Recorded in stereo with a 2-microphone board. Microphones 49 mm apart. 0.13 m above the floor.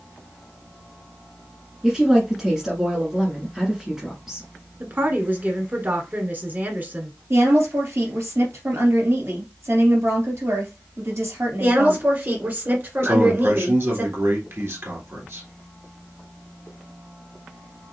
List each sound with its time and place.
1.8 s a woman speaking: 10° right (ahead or behind), 1.6 m
4.8 s a woman speaking: 40° right (ahead or behind), 1.3 m
7.3 s a woman speaking: 60° right (ahead or behind), 2.5 m
11.6 s a woman speaking: 45° right (ahead or behind), 2 m
13.0 s a man speaking: 55° right (ahead or behind), 1.8 m